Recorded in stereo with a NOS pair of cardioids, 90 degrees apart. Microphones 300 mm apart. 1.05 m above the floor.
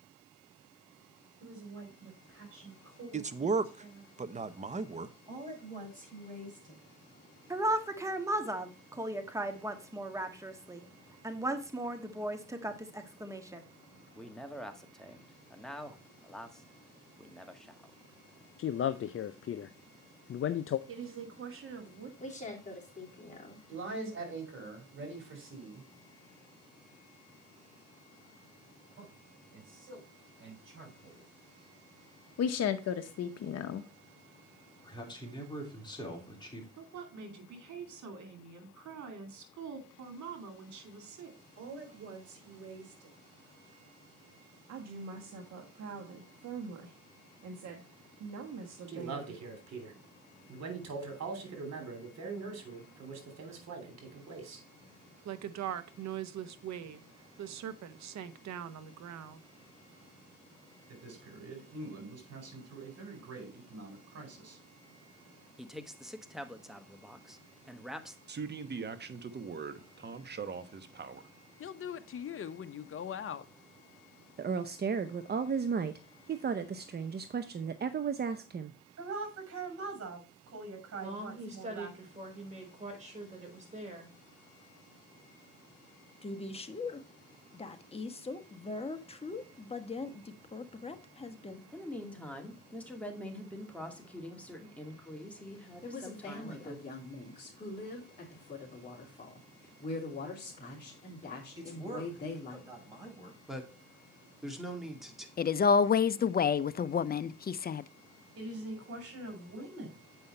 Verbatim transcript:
It was white with passion, cold. It's work, but not my work. All at once he raised him. Hurrah for Karamazov! Kolya cried once more rapturously, and once more the boys took up his exclamation. We never ascertained, and now, alas, we never shall. She loved to hear of Peter, and Wendy told... It is a question of wood. We shan't go to sleep, you know. Lies at anchor, ready for sea. Hook and silk and charcoal. We shan't go to sleep, you know. Perhaps he never himself achieved... But what made you behave so, Amy, and cry and scold poor Mama when she was sick? All at once he raised it. I drew myself up proudly, firmly, and said, no, Miss LeBay. She loved to hear of Peter, and Wendy told her all she could remember of the very nursery from which the famous flight had taken place. Like a dark, noiseless wave, the serpent sank down on the ground. At this period, England was passing through a very grave economic crisis. He takes the six tablets out of the box and wraps... Suiting the action to the word, Tom shut off his power. He'll do it to you when you go out. The Earl stared with all his might. He thought it the strangest question that ever was asked him. Hurrah for Karamazov! Kolya cried once more. He studied back. Before he made quite sure that it was there. To be sure, that is so very true, but then the portrait has been... In the meantime, Mister Redmayne had been prosecuting certain inquiries he had. There was a family of young minks who lived at the foot of the waterfall, where the water splashed and dashed it's in the way they liked. Not my work, but there's no need to... T it is always the way with a woman, he said. It is a question of women.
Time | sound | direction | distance
1.4 | a woman speaking | 45° right | 4 m
3.1 | a man speaking | 25° right | 0.9 m
5.3 | a woman speaking | 25° right | 6 m
7.5 | a woman speaking | 10° right | 1.6 m
14.2 | a man speaking | straight ahead | 1.5 m
18.6 | a man speaking | 45° left | 0.5 m
20.9 | a woman speaking | 45° right | 2.5 m
22.2 | a woman speaking | 25° left | 3.5 m
23.7 | a man speaking | 40° right | 4.5 m
28.9 | a man speaking | 45° right | 5.5 m
32.4 | a woman speaking | 55° left | 0.8 m
34.8 | a man speaking | 15° left | 3.5 m
36.8 | a woman speaking | 70° right | 3 m
41.6 | a woman speaking | 50° right | 3.5 m
44.7 | a woman speaking | 65° right | 1.5 m
48.9 | a man speaking | 60° right | 3.5 m
55.2 | a woman speaking | 65° right | 0.9 m
60.9 | a man speaking | 55° right | 4.5 m
65.6 | a man speaking | straight ahead | 1.2 m
68.3 | a man speaking | 35° right | 1.1 m
71.6 | a woman speaking | 45° left | 0.8 m
74.4 | a woman speaking | 35° right | 0.7 m
79.0 | a woman speaking | 50° right | 5 m
81.0 | a woman speaking | 25° right | 5 m
86.2 | a woman speaking | 20° left | 1.2 m
91.7 | a woman speaking | 5° left | 2.5 m
95.8 | a woman speaking | 25° left | 3 m
101.5 | a man speaking | 10° right | 6 m
103.5 | a man speaking | straight ahead | 2 m
105.4 | a woman speaking | 35° left | 0.5 m
108.3 | a woman speaking | 50° right | 5 m